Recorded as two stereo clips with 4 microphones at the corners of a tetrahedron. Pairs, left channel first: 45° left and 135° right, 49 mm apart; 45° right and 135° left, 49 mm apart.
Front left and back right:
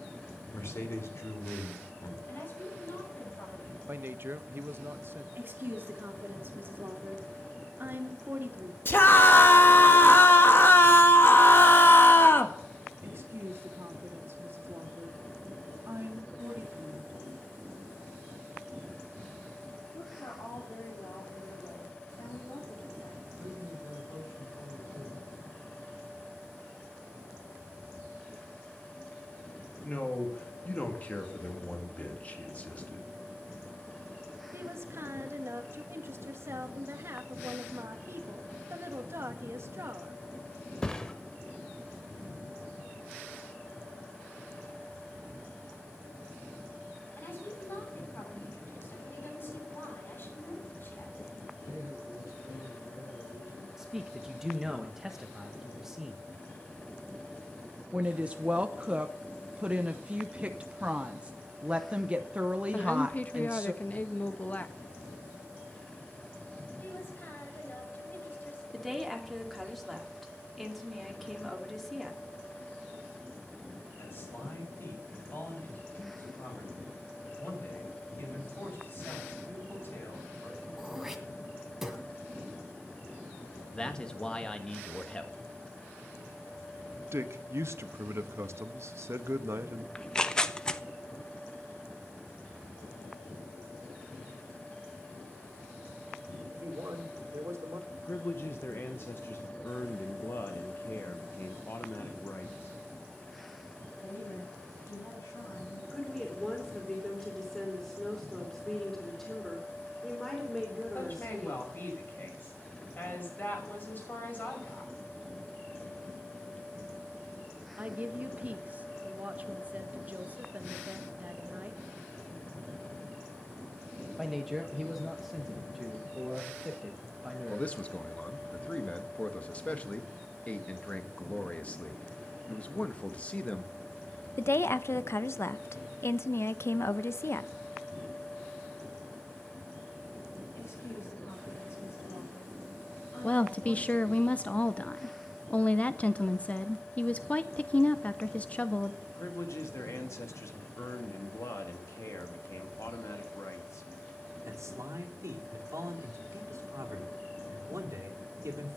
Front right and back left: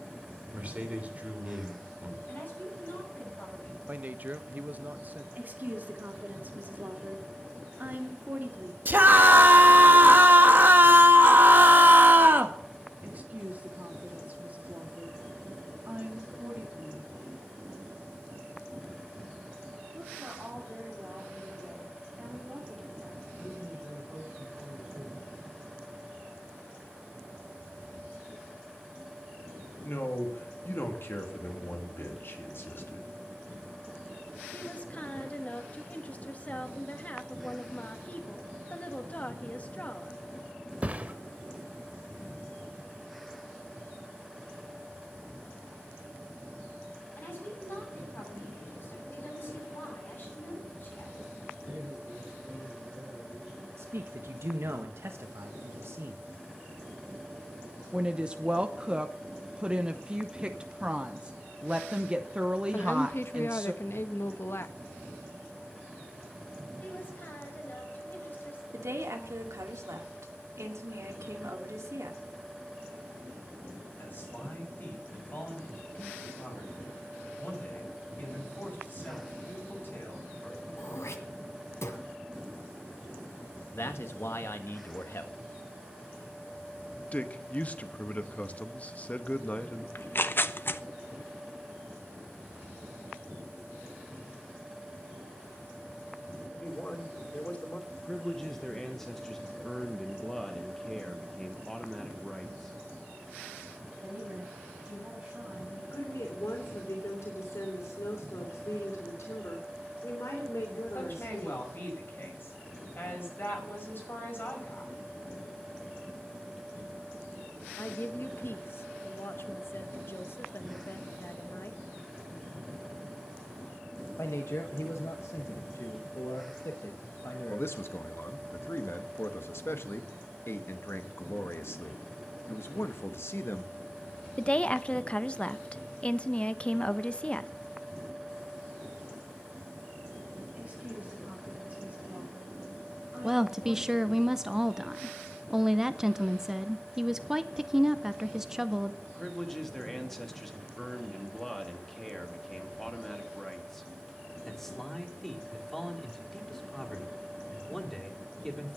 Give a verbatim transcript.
Mercedes Drew Lee. And I speak not good property. By nature, he was not sent. Excuse the confidence, Missus Lawford. I'm forty-three. Excuse the confidence, Missus Lawford. I'm forty-three. Books are all very well in their way, and we love them. No, you don't care for them one bit, she insisted. She was kind enough to interest herself in behalf of one of my people, the little darky Estrella. And as we've not been properly introduced, I really don't see why I should know much yet. Speak that you do know and testify that you have seen. When it is well cooked, put in a few picked prawns. Let them get thoroughly An hot. Unpatriotic and, so and ignoble act. He was kind enough to interest us. The day after the Cutters left, Aunt Mary came over to see us. That sly thief had fallen into poverty. One day, he had been forced to sell his beautiful tail for a That is why I need your help. Dick, used to primitive customs, said good night and... He won. There was the money. Privileges their ancestors earned in blood and care became automatic rights. Anyway, you had a shrine. Could we at once have begun to descend the snowslopes leading to the timber, we might have made good on our speed. Which may well be the case, as that was as far as I got. I give you peace, the watchman said to Joseph and Macbeth that night. By nature, he was not sentenced to or afflicted by nerves. While this was going on, the three men, Porthos especially, ate and drank gloriously. It was wonderful to see them. The day after the Cutters left, Antonia came over to see us. Well, to be sure, we must all die. Only that gentleman said he was quite picking up after his trouble. Privileges their ancestors had earned in blood and care became automatic rights. That sly thief had fallen into deepest poverty. One day, he had been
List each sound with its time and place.
0.5 s a man speaking: 75° left, 3 m
2.3 s a woman speaking: 5° left, 7 m
3.9 s a man speaking: 175° right, 0.7 m
5.3 s a woman speaking: 175° right, 2 m
8.8 s a scream: 90° left, 1.6 m
13.0 s a woman speaking: 175° right, 2.0 m
19.9 s a woman speaking: 60° left, 3.5 m
23.3 s a man speaking: 60° left, 6 m
29.8 s a man speaking: 10° right, 2.5 m
34.5 s a woman speaking: 105° right, 1.6 m
40.8 s a thud: 110° left, 0.9 m
47.2 s a woman speaking: 5° left, 7 m
51.6 s a man speaking: 55° left, 6.5 m
53.8 s a man speaking: 145° left, 1.3 m
57.9 s a woman speaking: 175° right, 0.8 m
62.7 s a woman speaking: 10° right, 0.9 m
66.8 s a woman speaking: 5° left, 5 m
68.7 s a woman speaking: 135° left, 2 m
74.0 s a man speaking: 5° left, 7 m
80.8 s throat clearing: 50° right, 2.0 m
83.7 s a man speaking: 25° right, 1.6 m
87.1 s a man speaking: 105° right, 1.0 m
90.0 s tearing paper: 25° right, 0.7 m
96.5 s a man speaking: 110° right, 3 m
97.9 s a man speaking: 35° left, 1.0 m
104.0 s a woman speaking: 65° left, 6.5 m
105.9 s a woman speaking: 35° right, 3 m
110.9 s a woman speaking: straight ahead, 5.5 m
117.8 s a woman speaking: 80° right, 1.0 m
124.2 s a man speaking: 45° right, 1.0 m
127.5 s a man speaking: 15° right, 1.1 m
134.4 s a woman speaking: 20° left, 0.6 m
140.6 s a woman speaking: 75° left, 6 m
143.2 s a woman speaking: 65° left, 0.6 m
149.0 s a man speaking: 35° left, 2 m
154.4 s a man speaking: 130° right, 2.5 m